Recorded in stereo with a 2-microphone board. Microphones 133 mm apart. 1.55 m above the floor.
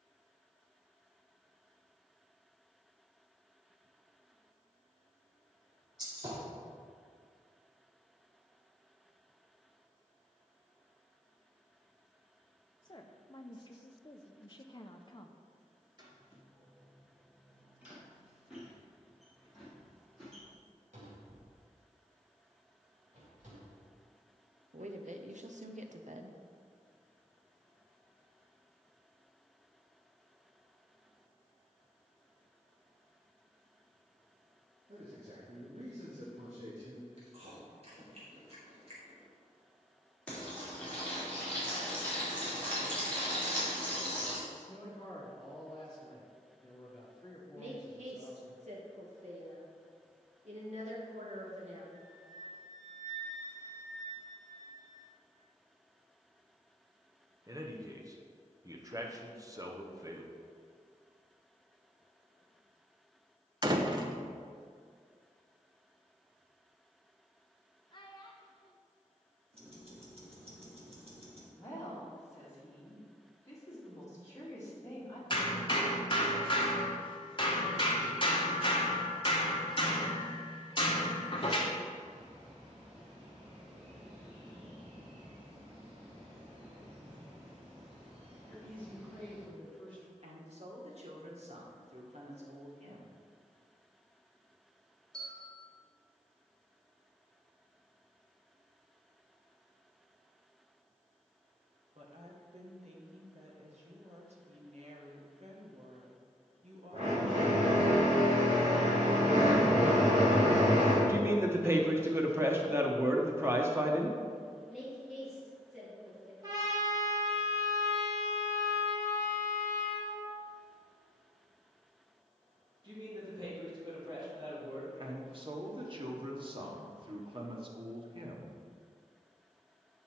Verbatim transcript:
Sir, my mistress is busy and she cannot come. Wait a bit, you shall soon get to bed. That is exactly the reason, said Ponceti. He went hard all last night. There were about three or four Make haste, said Profela. In another quarter of an hour. In any case, the attractions seldom fail. Well, says he, this is the most curious thing I've ever is Ukraine from the first. And so the children sung through Clement's old hymn. But I've been thinking that as you are to be married, Fenimore, you are... Do you mean that the papers to go to press without a word of the prize fighting? Make haste, said Profela. Do you mean that the papers to go to press without a word of... And so the children sung through Clement's old hymn.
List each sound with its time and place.
6.0 s a gunshot: 35° right (ahead or behind), 2 m
12.8 s a woman speaking: 35° left (ahead or behind), 0.7 m
16.0 s footsteps: 30° right (ahead or behind), 1.8 m; by 20.5 s 5° left (ahead or behind), 4.5 m
20.9 s a cupboard door: 70° right (ahead or behind), 3 m
24.7 s a woman speaking: 65° right (ahead or behind), 0.7 m
34.9 s a man speaking: 55° right (ahead or behind), 1.8 m
37.2 s chewing: 50° right (ahead or behind), 3 m
40.3 s frying: 10° left (ahead or behind), 3.5 m
44.5 s a man speaking: 30° left (ahead or behind), 3 m
47.5 s a woman speaking: 60° right (ahead or behind), 1.9 m
51.9 s a flute: 30° right (ahead or behind), 3 m
57.5 s a man speaking: 25° right (ahead or behind), 1.0 m
63.6 s a door slam: 35° right (ahead or behind), 0.7 m
67.9 s a child speaking: 35° left (ahead or behind), 0.8 m
69.5 s ticking: 45° right (ahead or behind), 1.8 m
71.5 s a woman speaking: 25° left (ahead or behind), 2.0 m
75.3 s hammering: 40° left (ahead or behind), 0.9 m
81.9 s a bird: 50° right (ahead or behind), 2 m
88.5 s a woman speaking: 10° left (ahead or behind), 2.5 m
90.2 s a man speaking: 55° right (ahead or behind), 1.5 m
95.1 s a bell: 5° left (ahead or behind), 3 m
102.0 s a woman speaking: 55° right (ahead or behind), 1.5 m
106.9 s a drill: 55° right (ahead or behind), 2.5 m
111.1 s a man speaking: 20° right (ahead or behind), 1.0 m
114.7 s a woman speaking: centre (ahead or behind), 3.5 m
116.4 s a trumpet: 30° right (ahead or behind), 3 m
122.8 s a man speaking: 35° right (ahead or behind), 3 m
125.0 s a man speaking: 40° right (ahead or behind), 1.2 m